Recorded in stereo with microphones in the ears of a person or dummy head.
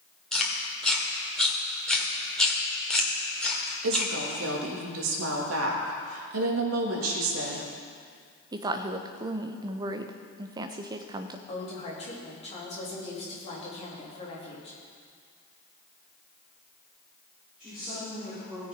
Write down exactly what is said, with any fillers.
Isabel failed even to smile back, and in a moment she said, He thought he looked gloomy and worried, and fancied he had come to... Owing to hard treatment, Charles was induced to fly to Canada for refuge. She suddenly approached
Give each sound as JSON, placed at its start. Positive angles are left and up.
{"t": 0.3, "sound": "chewing", "side_deg": 5, "distance_m": 1.8}
{"t": 3.8, "sound": "a woman speaking", "side_deg": -85, "distance_m": 2.5}
{"t": 8.5, "sound": "a woman speaking", "side_deg": -20, "distance_m": 0.8}
{"t": 11.5, "sound": "a woman speaking", "side_deg": 35, "distance_m": 3.0}
{"t": 17.6, "sound": "a woman speaking", "side_deg": -5, "distance_m": 5.0}